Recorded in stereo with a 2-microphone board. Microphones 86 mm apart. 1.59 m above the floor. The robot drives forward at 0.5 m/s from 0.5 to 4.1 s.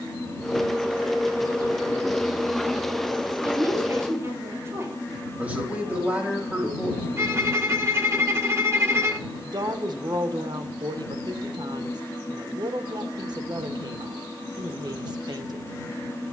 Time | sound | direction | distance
3.4 | a woman speaking | 35° right (ahead or behind) | 3.5 m
5.4 | a man speaking | 15° right (ahead or behind) | 3 m
7.2 | a violin | 35° right (ahead or behind) | 1.2 m
9.4 | a woman speaking | 55° right (ahead or behind) | 1.0 m